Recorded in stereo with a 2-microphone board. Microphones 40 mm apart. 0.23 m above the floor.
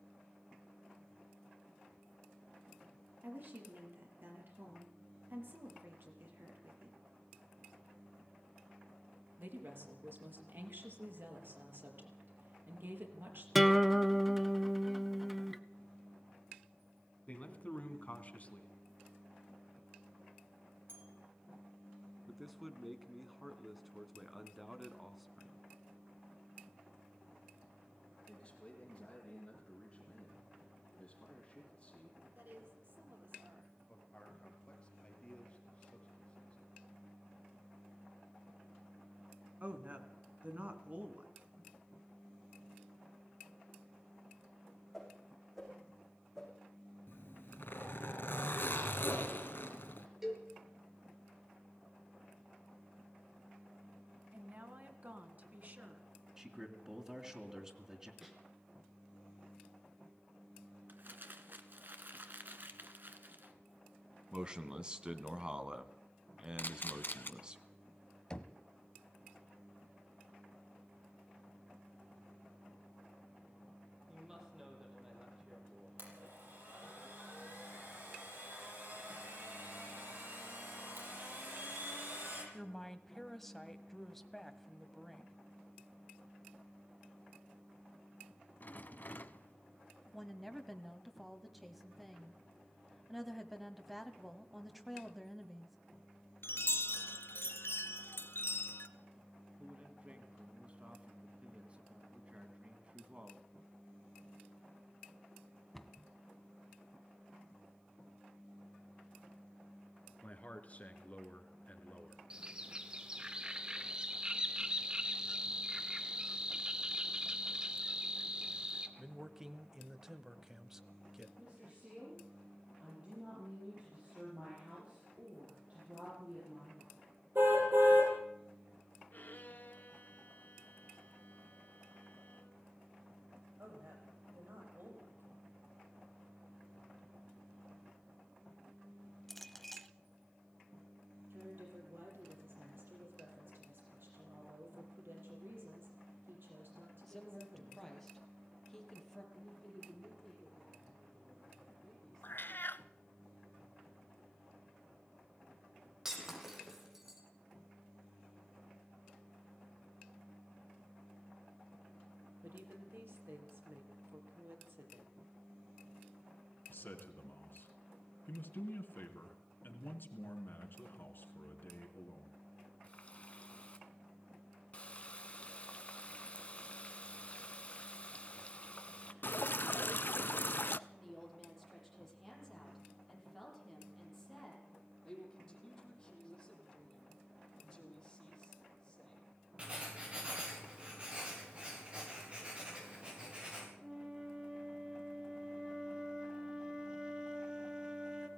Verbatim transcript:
I wish you'd leave that gun at home. I'm so afraid you'll get hurt with it. Lady Russell was most anxiously zealous on the subject, and gave it much thought. They left the room cautiously. But this would make me heartless towards my undoubted offspring. They displayed anxiety enough to reach land, as far as she could see. That is, some of us are. Of our complex ideas of substances. Oh no, they're not all like them. And now I have gone to be sure. She gripped both our shoulders with a gentle. Motionless stood Norhala, and is motionless. You must know that when I left here aboard, your mind parasite drew us back from the brink. One had never been known to follow the chasing thing. Another had been indefatigable on the trail of their enemies. Food and drink were most often the pivots upon which our dreams revolved. My heart sank lower and lower. Been working in the timber camps, Kit. Mister Steele? I do not mean you to disturb my house or to rob me of my life. Oh no, they're not old. Turner differed widely with his master with reference to this question, although for prudential reasons he chose not to. Similar to Christ, he confronted me with the nuclear. But even these things make for coincidence. Said to the mouse, "You must do me a favor and once more manage the house for a day alone." The old man stretched his hands out and felt him and said, "They will continue to accuse us of doing until we cease saying."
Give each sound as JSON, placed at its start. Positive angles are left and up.
{"t": 3.2, "sound": "a woman speaking", "side_deg": -65, "distance_m": 6.0}
{"t": 9.4, "sound": "a woman speaking", "side_deg": -75, "distance_m": 5.0}
{"t": 13.6, "sound": "a guitar", "side_deg": -5, "distance_m": 0.8}
{"t": 17.3, "sound": "a man speaking", "side_deg": 40, "distance_m": 2.5}
{"t": 20.9, "sound": "a bell", "side_deg": -75, "distance_m": 4.5}
{"t": 22.3, "sound": "a man speaking", "side_deg": -5, "distance_m": 1.8}
{"t": 28.3, "sound": "a man speaking", "side_deg": 20, "distance_m": 6.5}
{"t": 32.4, "sound": "a woman speaking", "side_deg": -65, "distance_m": 5.0}
{"t": 33.9, "sound": "a man speaking", "side_deg": 25, "distance_m": 5.0}
{"t": 39.6, "sound": "a woman speaking", "side_deg": -45, "distance_m": 2.5}
{"t": 44.9, "sound": "a whoosh", "side_deg": 5, "distance_m": 7.5}
{"t": 47.1, "sound": "a zipper", "side_deg": 65, "distance_m": 4.0}
{"t": 50.2, "sound": "a cowbell", "side_deg": -10, "distance_m": 5.0}
{"t": 54.3, "sound": "a woman speaking", "side_deg": -50, "distance_m": 2.5}
{"t": 56.4, "sound": "a man speaking", "side_deg": -20, "distance_m": 2.5}
{"t": 58.2, "sound": "a snare drum", "side_deg": -10, "distance_m": 3.5}
{"t": 60.9, "sound": "crumpling", "side_deg": -60, "distance_m": 1.6}
{"t": 64.3, "sound": "a man speaking", "side_deg": -25, "distance_m": 1.6}
{"t": 66.6, "sound": "a camera shutter", "side_deg": 60, "distance_m": 1.1}
{"t": 68.3, "sound": "knocking", "side_deg": 20, "distance_m": 1.2}
{"t": 74.1, "sound": "a woman speaking", "side_deg": -15, "distance_m": 7.5}
{"t": 76.0, "sound": "a blender", "side_deg": -70, "distance_m": 7.0}
{"t": 82.5, "sound": "a woman speaking", "side_deg": 5, "distance_m": 1.6}
{"t": 88.6, "sound": "a rattle", "side_deg": 50, "distance_m": 0.9}
{"t": 90.1, "sound": "a woman speaking", "side_deg": -5, "distance_m": 1.2}
{"t": 96.4, "sound": "a chime", "side_deg": 75, "distance_m": 1.1}
{"t": 99.6, "sound": "a man speaking", "side_deg": -35, "distance_m": 2.5}
{"t": 105.7, "sound": "a cupboard door", "side_deg": 0, "distance_m": 1.3}
{"t": 110.2, "sound": "a man speaking", "side_deg": 40, "distance_m": 2.5}
{"t": 112.3, "sound": "a bird", "side_deg": -25, "distance_m": 2.5}
{"t": 119.0, "sound": "a man speaking", "side_deg": -15, "distance_m": 1.0}
{"t": 121.4, "sound": "a woman speaking", "side_deg": -35, "distance_m": 8.5}
{"t": 127.3, "sound": "a car horn", "side_deg": -65, "distance_m": 9.5}
{"t": 129.1, "sound": "a violin", "side_deg": 50, "distance_m": 1.9}
{"t": 133.6, "sound": "a woman speaking", "side_deg": -70, "distance_m": 7.5}
{"t": 139.3, "sound": "a clink", "side_deg": 0, "distance_m": 0.9}
{"t": 141.3, "sound": "a woman speaking", "side_deg": -70, "distance_m": 5.5}
{"t": 147.1, "sound": "a woman speaking", "side_deg": 5, "distance_m": 5.5}
{"t": 149.3, "sound": "a woman speaking", "side_deg": 10, "distance_m": 8.0}
{"t": 152.2, "sound": "a cat meowing", "side_deg": 60, "distance_m": 0.7}
{"t": 156.1, "sound": "breaking glass", "side_deg": -10, "distance_m": 5.0}
{"t": 162.4, "sound": "a woman speaking", "side_deg": -80, "distance_m": 4.0}
{"t": 166.7, "sound": "a man speaking", "side_deg": 60, "distance_m": 3.0}
{"t": 172.8, "sound": "a running tap", "side_deg": 35, "distance_m": 1.7}
{"t": 179.2, "sound": "dripping", "side_deg": 60, "distance_m": 0.5}
{"t": 180.9, "sound": "a woman speaking", "side_deg": 0, "distance_m": 8.5}
{"t": 185.0, "sound": "a man speaking", "side_deg": 15, "distance_m": 8.0}
{"t": 189.6, "sound": "writing", "side_deg": -30, "distance_m": 7.0}
{"t": 193.8, "sound": "a flute", "side_deg": -20, "distance_m": 1.7}